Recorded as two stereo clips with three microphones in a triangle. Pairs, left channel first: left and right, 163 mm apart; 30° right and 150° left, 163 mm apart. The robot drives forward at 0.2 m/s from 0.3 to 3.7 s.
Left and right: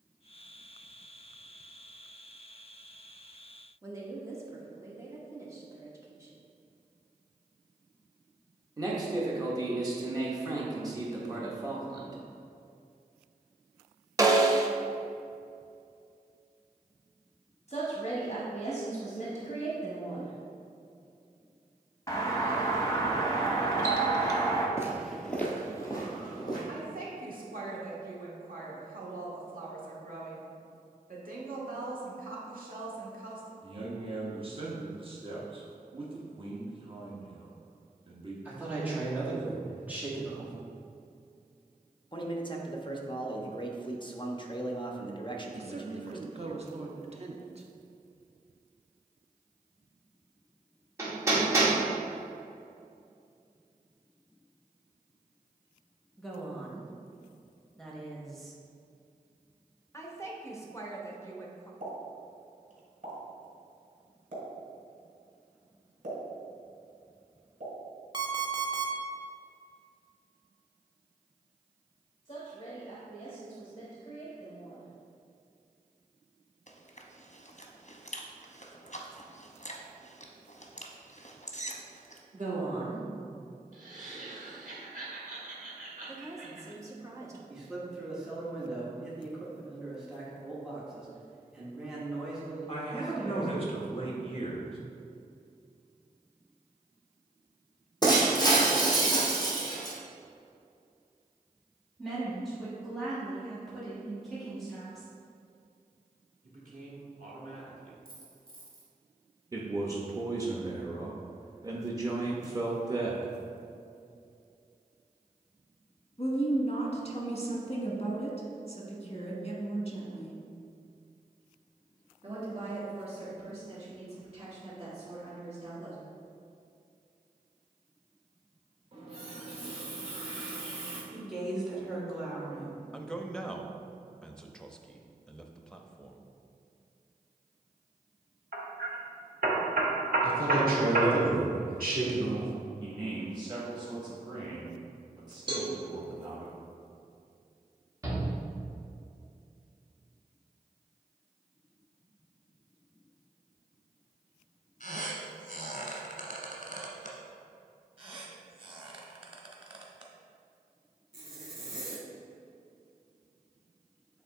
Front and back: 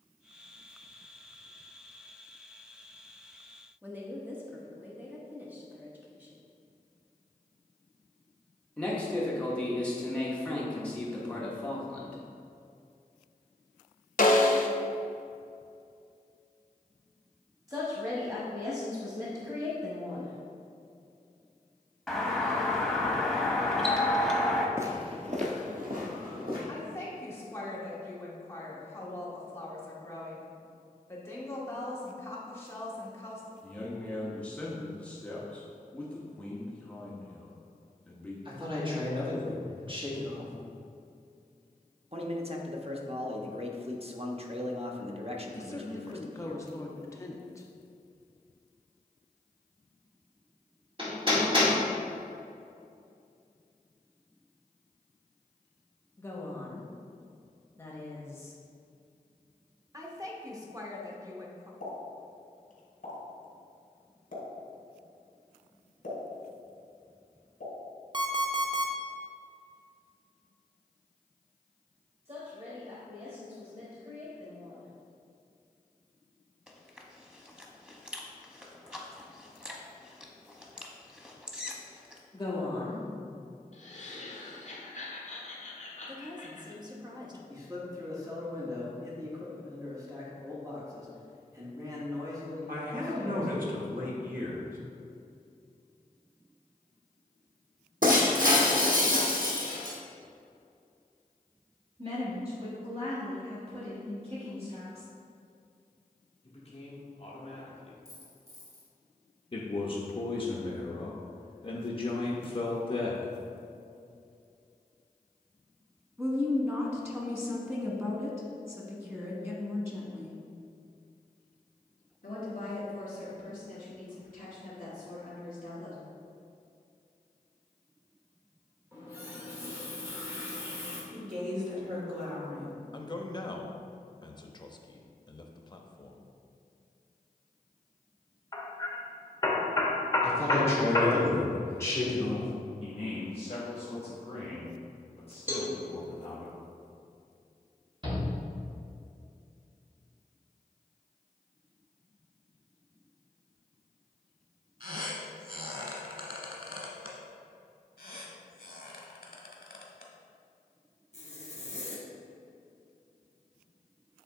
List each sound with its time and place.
3.8 s a woman speaking: 145° right, 1.0 m
8.8 s a man speaking: 100° right, 1.1 m
14.2 s a snare drum: 25° right, 0.6 m
17.7 s a woman speaking: 90° left, 0.9 m
22.1 s a doorbell: 60° left, 0.9 m
24.8 s footsteps: 145° right, 0.8 m; by 26.6 s 150° left, 2 m
26.7 s a woman speaking: 105° right, 1.4 m
33.6 s a man speaking: 110° right, 1.0 m
38.5 s a man speaking: 165° right, 1.7 m
42.1 s a man speaking: 130° left, 0.7 m
45.5 s a woman speaking: 95° right, 0.7 m
51.0 s hammering: 160° right, 1.8 m
56.2 s a woman speaking: 5° left, 0.9 m
59.9 s a woman speaking: 130° left, 0.8 m
61.8 s a pop: 60° right, 1.9 m
68.1 s an alarm clock: 150° right, 0.8 m
72.2 s a woman speaking: 125° left, 1.2 m
76.7 s chewing: 70° left, 0.7 m
82.3 s a woman speaking: 90° right, 1.8 m
83.7 s laughter: 70° right, 1.5 m
86.1 s a woman speaking: 155° right, 1.0 m
87.5 s a man speaking: 170° right, 1.2 m
92.7 s a man speaking: 135° left, 1.4 m
98.0 s breaking glass: 150° left, 1.6 m
102.0 s a woman speaking: straight behind, 1.4 m
106.4 s a man speaking: 75° right, 1.6 m
108.0 s a dropped coin: 140° left, 1.6 m
109.5 s a man speaking: 40° right, 0.7 m
116.2 s a woman speaking: 90° left, 1.1 m
122.2 s a woman speaking: 45° right, 2 m
128.9 s a running tap: 135° right, 1.5 m
131.1 s a woman speaking: straight behind, 2 m
132.9 s a man speaking: 5° left, 0.6 m
138.5 s hammering: 100° right, 0.9 m
140.2 s a man speaking: 100° right, 1.6 m
142.8 s a man speaking: 45° right, 1.3 m
145.5 s a cowbell: 140° right, 1.0 m
148.0 s a shout: 160° right, 2.0 m
154.8 s a squeak: 105° left, 1.2 m
158.0 s a squeak: 35° right, 1.0 m
161.1 s a zipper: 30° right, 1.3 m